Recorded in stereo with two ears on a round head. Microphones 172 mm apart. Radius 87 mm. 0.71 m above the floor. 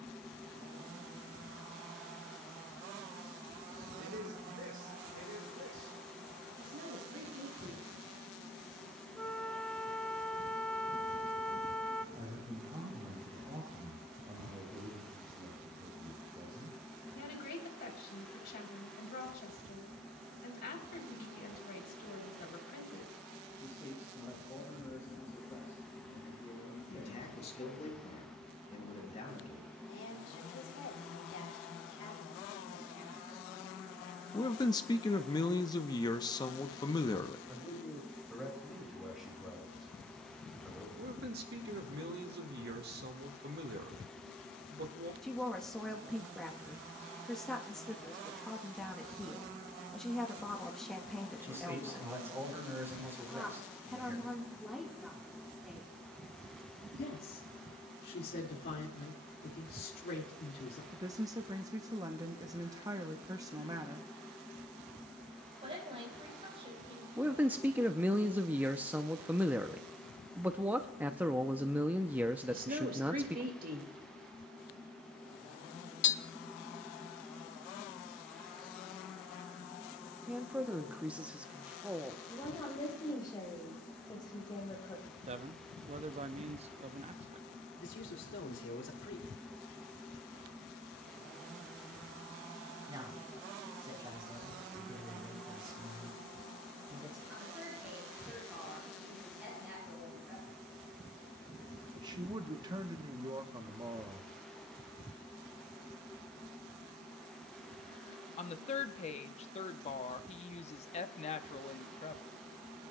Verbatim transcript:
It is this. It is this. He had a great affection for Cheltenham and Rochester, and after he began to write stories that were printed, he attacked us skillfully and would have down again. And shook his head when he dashed in the chasm between his parents. We have been speaking of millions of years somewhat familiarly. We have been speaking of millions of years somewhat familiarly. But what? She wore a soiled pink wrapper. Her satin slippers were trodden down at heel, and she had a bottle of champagne at her elbow. She sleeps and lets all her nerves muscles rest. Had Armand's life not been at stake? Yes, she said defiantly, looking straight into his eyes. The business that brings me to London is an entirely personal matter. What in life are you touching? We have been speaking of millions of years somewhat familiarly. But what, after all, is a million years that we should not speak? Feet deep. And further increases his control. Why not listen, Sherry? Says he again recurred. Seven, whether by means of an accident. This use of stones here was a freak. Now, said Chastain, getting away from the smile. If it's on the third page, third bar, et natural reference. She would return to New York on the morrow. On the third page, third bar, he uses F natural in the preface.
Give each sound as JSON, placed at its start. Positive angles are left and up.
{"t": 4.0, "sound": "a man speaking", "side_deg": -65, "distance_m": 6.0}
{"t": 6.6, "sound": "a woman speaking", "side_deg": -50, "distance_m": 7.5}
{"t": 9.2, "sound": "a flute", "side_deg": 5, "distance_m": 0.8}
{"t": 12.2, "sound": "a man speaking", "side_deg": -25, "distance_m": 4.0}
{"t": 17.1, "sound": "a woman speaking", "side_deg": 45, "distance_m": 3.5}
{"t": 23.6, "sound": "a man speaking", "side_deg": 15, "distance_m": 3.5}
{"t": 26.9, "sound": "a man speaking", "side_deg": 35, "distance_m": 5.0}
{"t": 29.8, "sound": "a woman speaking", "side_deg": 75, "distance_m": 3.5}
{"t": 34.3, "sound": "a man speaking", "side_deg": 20, "distance_m": 0.7}
{"t": 37.5, "sound": "a man speaking", "side_deg": 0, "distance_m": 4.0}
{"t": 41.0, "sound": "a man speaking", "side_deg": -50, "distance_m": 1.7}
{"t": 45.2, "sound": "a woman speaking", "side_deg": 5, "distance_m": 0.9}
{"t": 51.4, "sound": "a man speaking", "side_deg": -15, "distance_m": 3.5}
{"t": 53.3, "sound": "a woman speaking", "side_deg": 0, "distance_m": 1.5}
{"t": 56.9, "sound": "a woman speaking", "side_deg": 50, "distance_m": 1.7}
{"t": 60.9, "sound": "a woman speaking", "side_deg": -15, "distance_m": 0.6}
{"t": 65.6, "sound": "a woman speaking", "side_deg": -30, "distance_m": 5.5}
{"t": 67.2, "sound": "a man speaking", "side_deg": -10, "distance_m": 0.5}
{"t": 72.5, "sound": "a woman speaking", "side_deg": -45, "distance_m": 1.9}
{"t": 76.0, "sound": "tapping", "side_deg": 60, "distance_m": 0.7}
{"t": 80.3, "sound": "a woman speaking", "side_deg": -5, "distance_m": 0.8}
{"t": 82.3, "sound": "a woman speaking", "side_deg": 20, "distance_m": 4.0}
{"t": 85.3, "sound": "a man speaking", "side_deg": -30, "distance_m": 0.5}
{"t": 87.8, "sound": "a man speaking", "side_deg": 65, "distance_m": 3.0}
{"t": 92.9, "sound": "a man speaking", "side_deg": -25, "distance_m": 7.5}
{"t": 97.3, "sound": "a woman speaking", "side_deg": -10, "distance_m": 8.0}
{"t": 102.0, "sound": "a man speaking", "side_deg": -20, "distance_m": 0.9}
{"t": 108.4, "sound": "a woman speaking", "side_deg": 30, "distance_m": 0.7}